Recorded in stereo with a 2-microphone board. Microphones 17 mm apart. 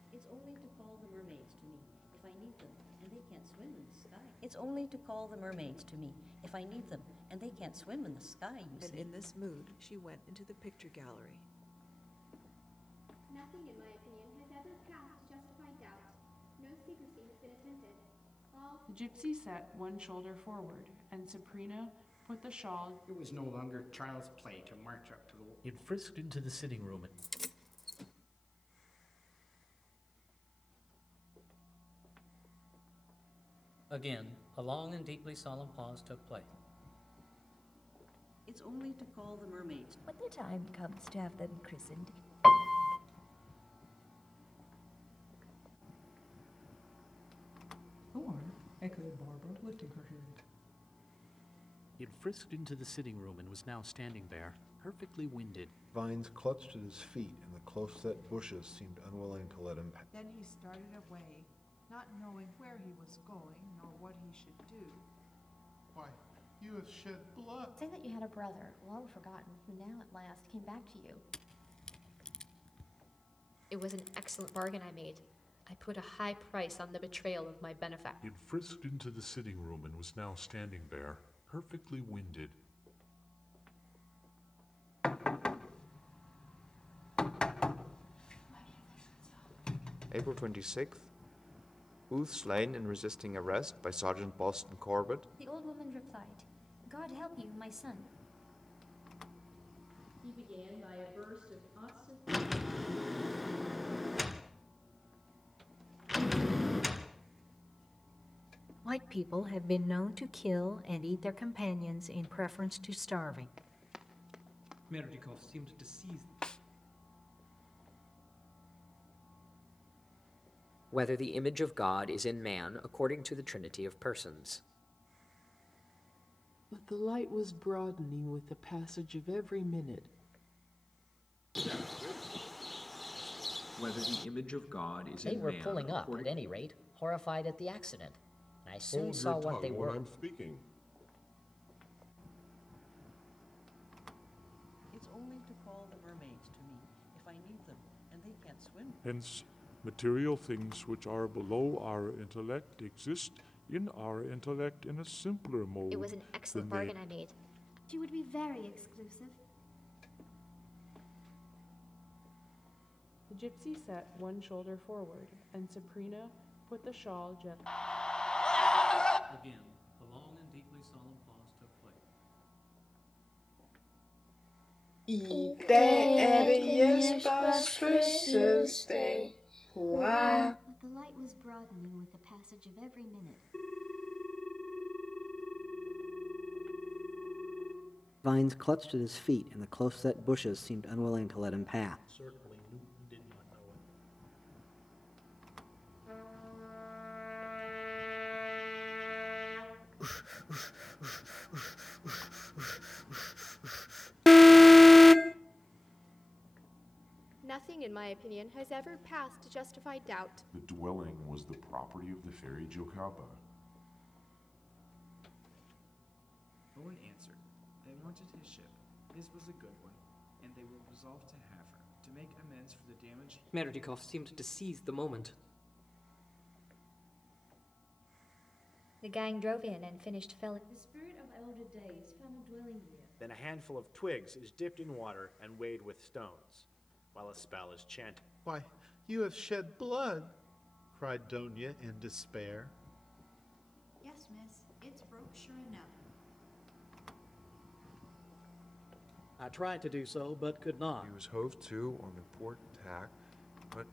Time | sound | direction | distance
0.1 | a woman speaking | 75° right (ahead or behind) | 8.5 m
4.4 | a woman speaking | 40° right (ahead or behind) | 3 m
8.8 | a woman speaking | 20° left (ahead or behind) | 1.3 m
13.3 | a woman speaking | 50° right (ahead or behind) | 8 m
18.9 | a woman speaking | 75° right (ahead or behind) | 4.5 m
23.1 | a man speaking | 5° right (ahead or behind) | 6 m
25.6 | a man speaking | 25° right (ahead or behind) | 2.5 m
27.2 | keys jangling | 15° left (ahead or behind) | 1.1 m
33.9 | a man speaking | 20° right (ahead or behind) | 2.5 m
38.5 | a woman speaking | 35° right (ahead or behind) | 4 m
40.1 | a woman speaking | 40° left (ahead or behind) | 2 m
42.4 | a piano | 10° right (ahead or behind) | 1.1 m
48.1 | a woman speaking | 20° right (ahead or behind) | 4 m
52.0 | a man speaking | 25° left (ahead or behind) | 0.8 m
55.9 | a man speaking | 55° right (ahead or behind) | 1.7 m
60.1 | a woman speaking | 50° left (ahead or behind) | 3.5 m
66.0 | a man speaking | 35° right (ahead or behind) | 4.5 m
67.8 | a woman speaking | 25° left (ahead or behind) | 3.5 m
71.3 | a camera shutter | 35° left (ahead or behind) | 2.5 m
73.7 | a woman speaking | 5° left (ahead or behind) | 2.5 m
78.2 | a man speaking | 25° left (ahead or behind) | 1.7 m
85.0 | knocking | 60° left (ahead or behind) | 1.9 m
90.1 | a man speaking | 40° right (ahead or behind) | 1.3 m
95.4 | a woman speaking | 25° right (ahead or behind) | 3 m
100.2 | a woman speaking | 75° right (ahead or behind) | 7 m
102.3 | a sliding door | 10° right (ahead or behind) | 2.5 m
108.8 | a woman speaking | 15° right (ahead or behind) | 1.3 m
113.6 | running footsteps | 45° right (ahead or behind) | 4 m
114.9 | a man speaking | 65° right (ahead or behind) | 6.5 m
116.4 | a snare drum | 55° left (ahead or behind) | 0.7 m
120.9 | a man speaking | 5° left (ahead or behind) | 1.0 m
126.7 | a woman speaking | 30° left (ahead or behind) | 1.1 m
131.6 | a bird | 5° left (ahead or behind) | 1.1 m
133.8 | a man speaking | 80° left | 4 m
135.2 | a man speaking | 40° left (ahead or behind) | 1.9 m
138.9 | a man speaking | 25° left (ahead or behind) | 1.7 m
144.9 | a woman speaking | 65° left (ahead or behind) | 3 m
149.0 | a man speaking | 15° left (ahead or behind) | 0.7 m
155.9 | a woman speaking | 40° right (ahead or behind) | 1.5 m
157.9 | a woman speaking | 70° left (ahead or behind) | 3.5 m
163.3 | a woman speaking | 15° right (ahead or behind) | 1.5 m
167.7 | a scream | 45° left (ahead or behind) | 3.5 m
169.3 | a man speaking | centre (ahead or behind) | 6.5 m
175.1 | singing | 35° left (ahead or behind) | 0.6 m
180.7 | a woman speaking | 75° right (ahead or behind) | 3.5 m
183.5 | a ringtone | 55° left (ahead or behind) | 3.5 m
188.2 | a man speaking | 10° right (ahead or behind) | 0.7 m
192.1 | a man speaking | 75° left (ahead or behind) | 7.5 m
196.1 | a trumpet | 15° left (ahead or behind) | 7.5 m
200.0 | breathing | 10° left (ahead or behind) | 0.9 m
204.3 | an alarm | 10° left (ahead or behind) | 0.5 m
207.4 | a woman speaking | centre (ahead or behind) | 1.4 m
210.5 | a man speaking | 60° right (ahead or behind) | 3.5 m
216.8 | a man speaking | 80° right | 4 m
223.5 | a man speaking | 30° left (ahead or behind) | 1.5 m
229.0 | a woman speaking | 50° right (ahead or behind) | 2 m
230.7 | a woman speaking | 80° right | 8.5 m
233.2 | a man speaking | 30° left (ahead or behind) | 1.3 m
238.5 | a man speaking | 35° right (ahead or behind) | 1.2 m
244.0 | a woman speaking | 5° left (ahead or behind) | 6 m
249.4 | a man speaking | 15° left (ahead or behind) | 0.8 m
251.0 | a man speaking | 40° right (ahead or behind) | 1.5 m